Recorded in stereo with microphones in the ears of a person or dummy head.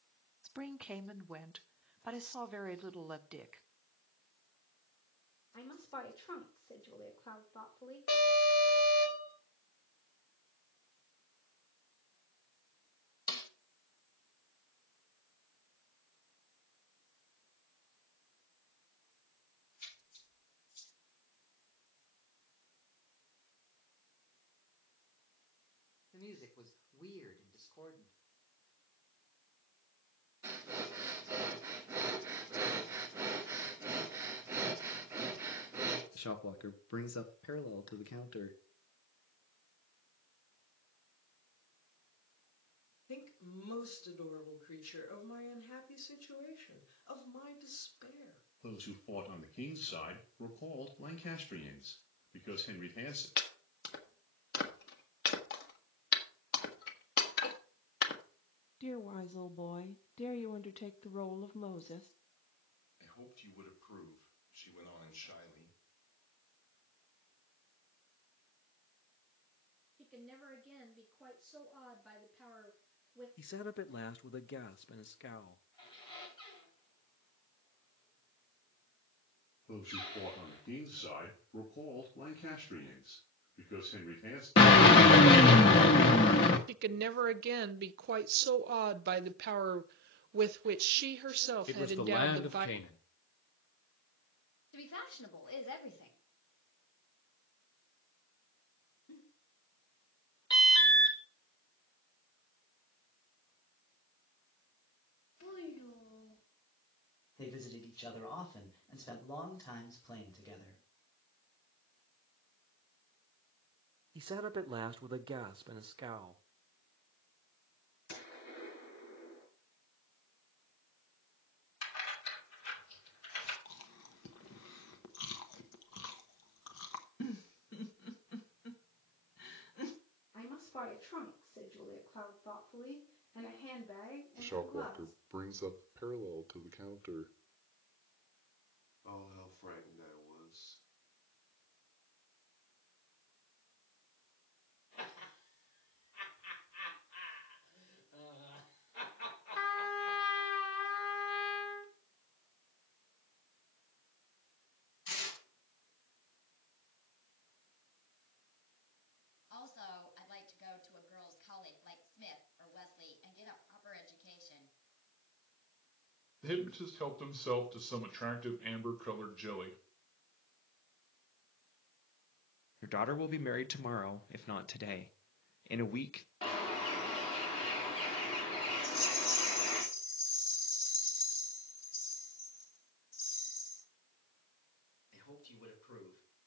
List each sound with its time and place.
0.4 s a woman speaking: 10° right (ahead or behind), 0.8 m
5.5 s a woman speaking: 15° left (ahead or behind), 3 m
8.1 s an alarm: 50° left (ahead or behind), 3.5 m
13.3 s a snare drum: 20° left (ahead or behind), 1.3 m
19.8 s a splash: 45° left (ahead or behind), 6.5 m
26.1 s a woman speaking: 15° left (ahead or behind), 1.8 m
30.4 s breathing: 15° right (ahead or behind), 1.8 m
36.1 s a man speaking: 75° left (ahead or behind), 1.2 m
43.1 s a woman speaking: 85° left, 3.5 m
48.6 s a man speaking: 45° left (ahead or behind), 1.7 m
53.4 s chopping: 45° left (ahead or behind), 1.3 m
58.8 s a woman speaking: 30° left (ahead or behind), 0.7 m
63.0 s a man speaking: 85° left, 3 m
70.0 s a woman speaking: 5° right (ahead or behind), 3 m
73.4 s a man speaking: 50° left (ahead or behind), 0.7 m
75.8 s a squeak: 20° left (ahead or behind), 3 m
79.7 s a man speaking: 45° left (ahead or behind), 3 m
84.6 s a drill: 25° left (ahead or behind), 0.9 m
86.7 s a woman speaking: 55° right (ahead or behind), 0.6 m
91.7 s a man speaking: 60° left (ahead or behind), 1.2 m
94.7 s a woman speaking: 70° left (ahead or behind), 2.5 m
99.1 s a giggle: 80° left, 5 m
100.5 s an alarm: 20° left (ahead or behind), 4.5 m
105.4 s a child speaking: 75° left (ahead or behind), 3 m
107.4 s a man speaking: 15° left (ahead or behind), 3.5 m
114.2 s a man speaking: 30° right (ahead or behind), 0.7 m
118.1 s a gunshot: 55° left (ahead or behind), 6 m
121.8 s keys jangling: 80° left, 2.5 m
123.7 s chewing: 75° left (ahead or behind), 1.1 m
127.2 s a giggle: 50° left (ahead or behind), 1.6 m
130.3 s a woman speaking: 20° left (ahead or behind), 3.5 m
134.4 s a man speaking: 20° right (ahead or behind), 1.0 m
139.0 s a man speaking: 50° left (ahead or behind), 3 m
145.0 s laughter: 80° left, 4 m
149.6 s a trumpet: 65° left (ahead or behind), 1.6 m
155.1 s tearing paper: 60° left (ahead or behind), 4.5 m
159.5 s a woman speaking: 65° left (ahead or behind), 2.5 m
166.4 s a man speaking: centre (ahead or behind), 1.4 m
172.8 s a man speaking: 45° left (ahead or behind), 0.6 m
176.4 s a bird: 25° left (ahead or behind), 2.5 m
178.8 s a rattle: 50° left (ahead or behind), 7.5 m
185.1 s a man speaking: 80° left, 5 m